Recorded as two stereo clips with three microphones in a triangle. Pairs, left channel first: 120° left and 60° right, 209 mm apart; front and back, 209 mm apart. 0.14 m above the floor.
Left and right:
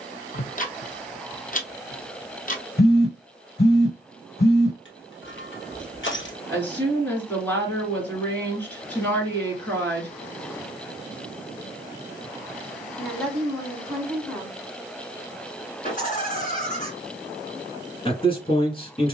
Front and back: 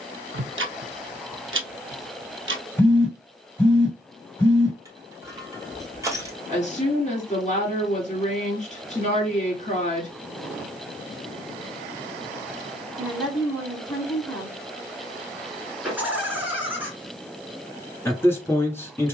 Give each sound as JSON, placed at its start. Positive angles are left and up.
{"t": 0.3, "sound": "ticking", "azimuth_deg": 165, "distance_m": 0.7}
{"t": 2.8, "sound": "a phone buzzing", "azimuth_deg": 80, "distance_m": 1.7}
{"t": 4.8, "sound": "crushing", "azimuth_deg": 105, "distance_m": 1.3}
{"t": 6.5, "sound": "a woman speaking", "azimuth_deg": 40, "distance_m": 2.0}
{"t": 13.0, "sound": "a woman speaking", "azimuth_deg": 30, "distance_m": 1.5}
{"t": 15.8, "sound": "laughter", "azimuth_deg": 105, "distance_m": 2.0}
{"t": 18.1, "sound": "a man speaking", "azimuth_deg": 75, "distance_m": 1.4}